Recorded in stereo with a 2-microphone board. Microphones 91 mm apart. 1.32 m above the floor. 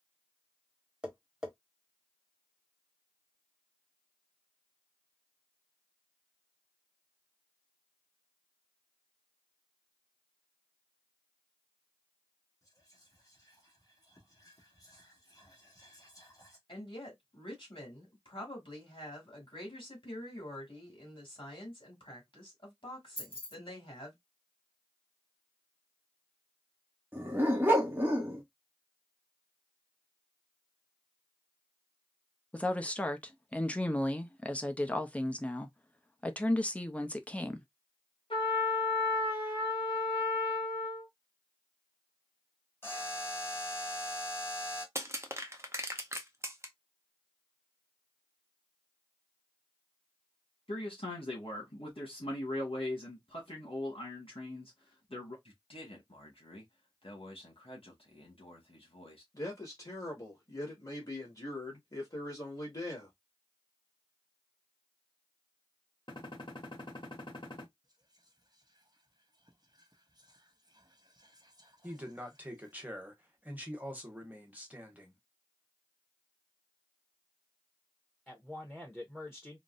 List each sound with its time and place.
1.0 s tapping: 10° right (ahead or behind), 1.1 m
12.6 s whispering: 40° left (ahead or behind), 1.4 m
16.7 s a woman speaking: 60° left (ahead or behind), 2.5 m
23.2 s keys jangling: 65° left (ahead or behind), 1.7 m
27.1 s a dog barking: 20° right (ahead or behind), 0.9 m
32.5 s a woman speaking: 15° left (ahead or behind), 0.5 m
38.3 s a trumpet: 70° left (ahead or behind), 1.3 m
42.8 s a buzzer: 20° left (ahead or behind), 1.3 m
45.0 s crushing: 25° right (ahead or behind), 0.6 m
50.7 s a man speaking: 75° left (ahead or behind), 1.6 m
55.5 s a man speaking: 70° left (ahead or behind), 1.5 m
59.3 s a man speaking: 35° left (ahead or behind), 1.8 m
66.1 s a gunshot: 55° left (ahead or behind), 1.6 m
67.8 s whispering: 45° right (ahead or behind), 0.7 m
71.8 s a man speaking: 15° right (ahead or behind), 1.0 m
78.3 s a man speaking: centre (ahead or behind), 0.6 m